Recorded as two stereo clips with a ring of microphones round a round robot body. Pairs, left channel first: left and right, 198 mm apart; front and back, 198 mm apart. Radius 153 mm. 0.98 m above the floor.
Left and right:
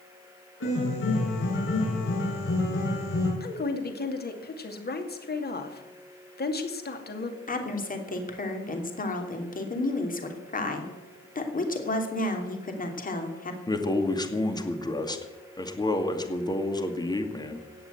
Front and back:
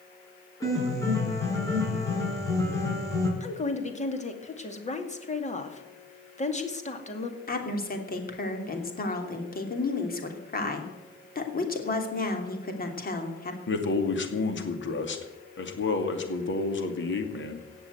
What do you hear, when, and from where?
0.6 s a piano: 75° left, 7.5 m
3.4 s a woman speaking: 55° left, 2.5 m
7.5 s a woman speaking: 45° left, 3 m
13.7 s a man speaking: 20° left, 2.5 m